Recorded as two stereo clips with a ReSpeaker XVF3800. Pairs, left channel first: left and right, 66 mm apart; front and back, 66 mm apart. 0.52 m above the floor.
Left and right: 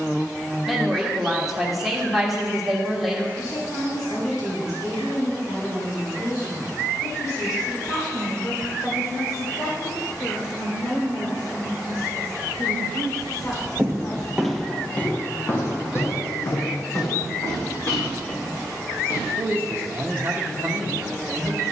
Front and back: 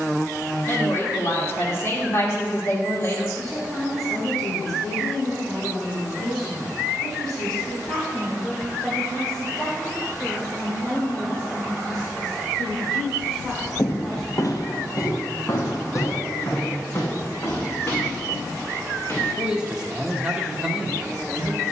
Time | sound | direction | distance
0.7 | a woman speaking | 5° right | 1.5 m
3.4 | a woman speaking | 90° left | 3.5 m
7.9 | a woman speaking | 80° left | 1.4 m
13.8 | footsteps | 35° right | 0.8 m
19.4 | a man speaking | 105° right | 0.7 m